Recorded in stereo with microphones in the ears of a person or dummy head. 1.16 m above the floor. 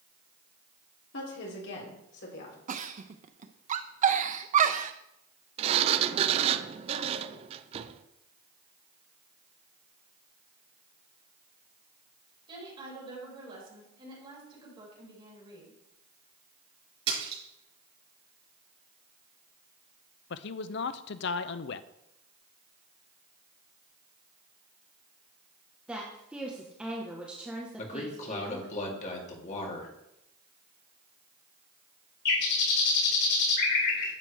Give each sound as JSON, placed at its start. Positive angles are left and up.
{"t": 1.1, "sound": "a woman speaking", "side_deg": 70, "distance_m": 3.0}
{"t": 2.7, "sound": "a giggle", "side_deg": -40, "distance_m": 0.6}
{"t": 5.6, "sound": "a sliding door", "side_deg": -35, "distance_m": 0.5}
{"t": 12.5, "sound": "a woman speaking", "side_deg": -25, "distance_m": 5.5}
{"t": 17.1, "sound": "a splash", "side_deg": -30, "distance_m": 5.0}
{"t": 20.3, "sound": "a man speaking", "side_deg": 60, "distance_m": 0.5}
{"t": 25.9, "sound": "a woman speaking", "side_deg": -5, "distance_m": 1.0}
{"t": 27.8, "sound": "a man speaking", "side_deg": 40, "distance_m": 3.0}
{"t": 32.2, "sound": "a bird", "side_deg": 70, "distance_m": 3.5}